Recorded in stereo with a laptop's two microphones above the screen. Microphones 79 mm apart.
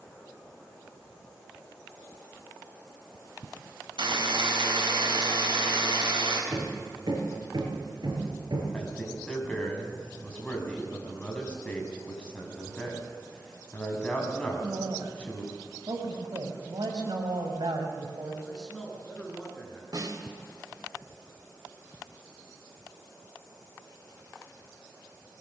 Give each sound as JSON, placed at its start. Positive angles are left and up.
{"t": 4.0, "sound": "a buzzer", "side_deg": -80, "distance_m": 5.0}
{"t": 6.5, "sound": "hammering", "side_deg": -60, "distance_m": 7.5}
{"t": 8.7, "sound": "a man speaking", "side_deg": 15, "distance_m": 6.0}
{"t": 14.4, "sound": "a man speaking", "side_deg": -70, "distance_m": 4.5}
{"t": 18.4, "sound": "a man speaking", "side_deg": 5, "distance_m": 9.5}
{"t": 19.9, "sound": "a snare drum", "side_deg": -55, "distance_m": 2.5}